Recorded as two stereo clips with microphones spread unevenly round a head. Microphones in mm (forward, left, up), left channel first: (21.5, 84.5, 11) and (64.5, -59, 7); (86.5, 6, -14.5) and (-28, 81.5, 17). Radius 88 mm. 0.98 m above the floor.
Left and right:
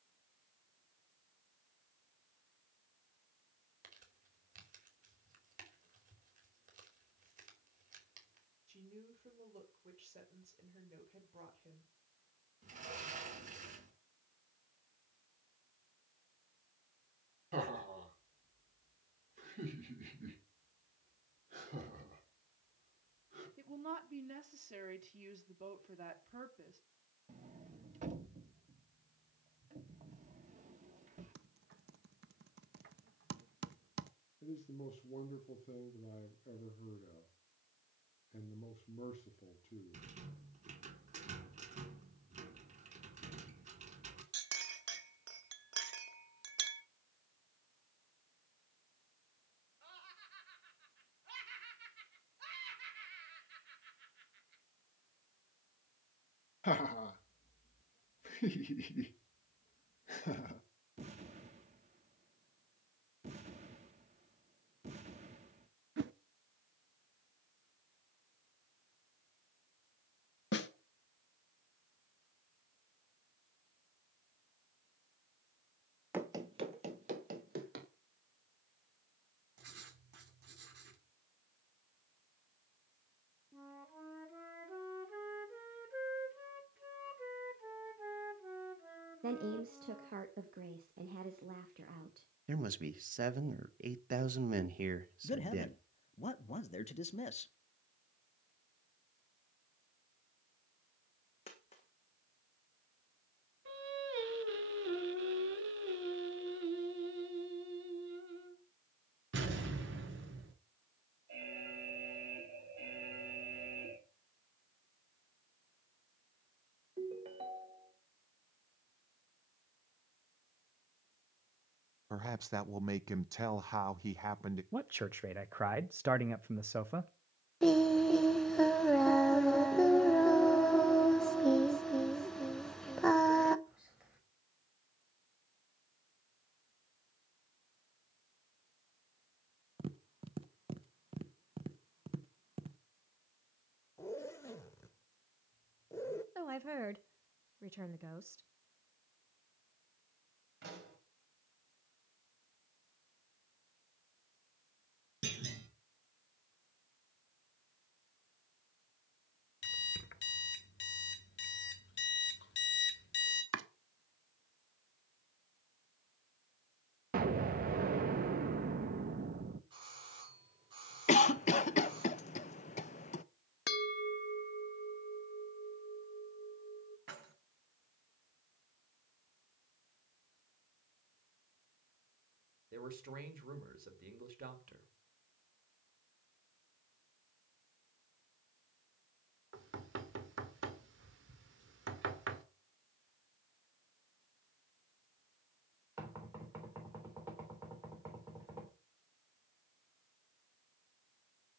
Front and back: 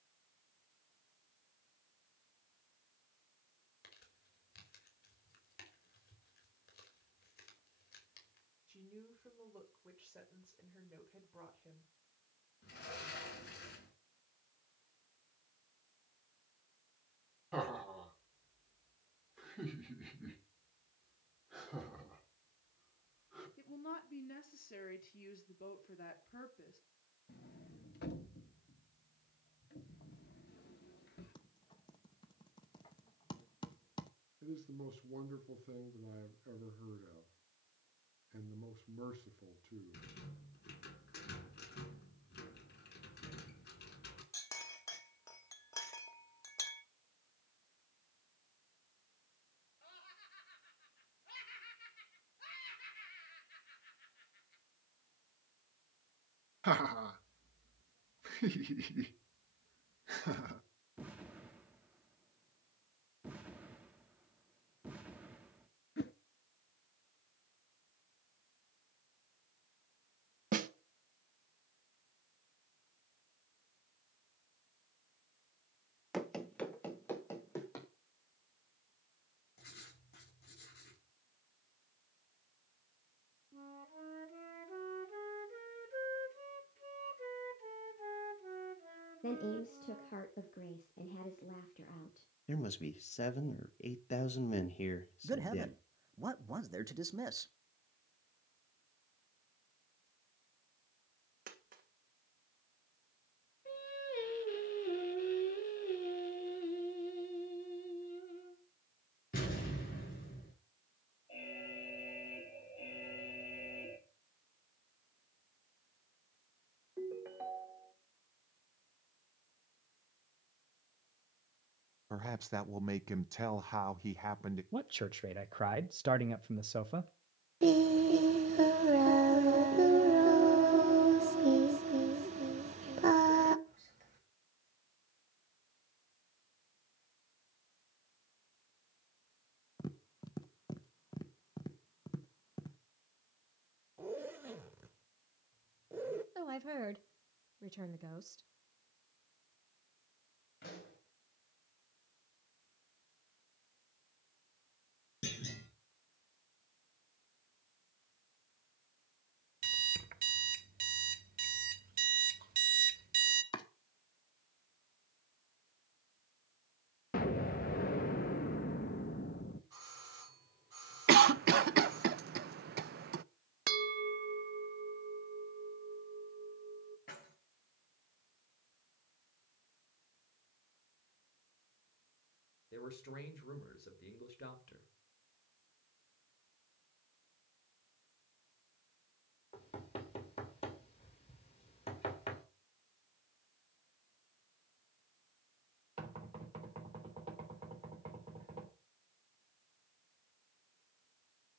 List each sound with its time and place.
3.8 s crumpling: 40° right, 4.5 m
8.7 s a woman speaking: 130° right, 4 m
12.6 s a sliding door: 35° right, 4 m
17.5 s laughter: 125° right, 3.5 m
23.6 s a woman speaking: 35° right, 2.5 m
27.3 s a sliding door: 30° right, 1.2 m
31.4 s typing on a keyboard: 95° right, 0.7 m
34.4 s a man speaking: 165° left, 2 m
39.9 s a rattle: 30° right, 2.5 m
44.3 s a clink: 110° right, 1.5 m
49.8 s laughter: 70° right, 4.5 m
56.6 s laughter: 160° left, 1.0 m
61.0 s an explosion: 130° right, 1.1 m
66.0 s a whoosh: 65° right, 0.6 m
70.5 s a snare drum: 130° left, 1.4 m
76.1 s running footsteps: 145° right, 1.1 m; by 77.9 s 110° right, 2.5 m
79.6 s writing: 65° right, 7 m
83.5 s a flute: 155° right, 2 m
89.2 s a woman speaking: 55° right, 1.7 m
92.5 s a man speaking: 55° right, 1.2 m
95.2 s a man speaking: 75° left, 0.8 m
101.5 s a dropped coin: 165° left, 2.5 m
103.7 s singing: 85° right, 3 m
109.3 s an explosion: 80° right, 6 m
111.3 s an alarm: 85° right, 4 m
117.0 s a ringtone: 135° right, 1.4 m
122.1 s a man speaking: 135° right, 0.6 m
124.7 s a man speaking: 145° right, 0.6 m
127.6 s singing: 165° right, 0.8 m
133.7 s whispering: 160° right, 4 m
139.8 s tapping: 50° right, 0.9 m
144.0 s a zipper: 155° left, 0.7 m
146.3 s a woman speaking: 140° right, 1.0 m
150.6 s a pop: 70° right, 6 m
155.2 s a clunk: 70° right, 7 m
159.6 s an alarm clock: 140° left, 1.7 m
163.5 s chopping: 100° right, 1.0 m
167.1 s an explosion: 50° right, 0.9 m
169.7 s a doorbell: 140° right, 4.5 m
171.1 s a cough: 155° left, 0.5 m
173.7 s a bell: 145° left, 1.1 m
177.1 s keys jangling: 80° right, 6.5 m
182.7 s a man speaking: 45° right, 4 m
189.5 s knocking: 95° right, 2.0 m
196.0 s knocking: 150° right, 3 m